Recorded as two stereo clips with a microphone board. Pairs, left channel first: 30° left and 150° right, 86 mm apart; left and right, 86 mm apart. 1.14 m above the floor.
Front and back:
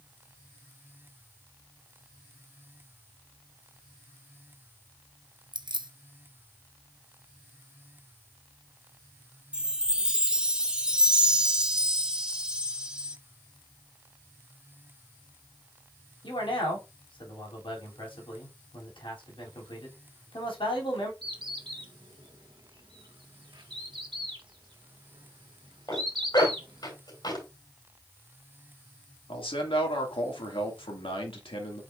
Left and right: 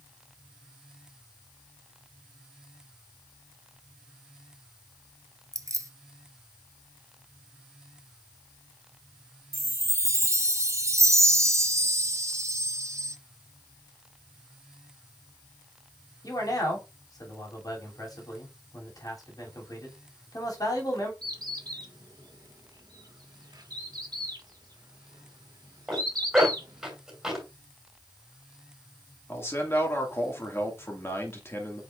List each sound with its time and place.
5.5 s keys jangling: 140° right, 0.6 m
9.5 s a chime: 75° right, 0.6 m
16.2 s a man speaking: 45° left, 3 m
21.2 s a bird: 125° right, 1.4 m
25.9 s a zipper: 10° right, 4 m
29.3 s a man speaking: 30° left, 2.0 m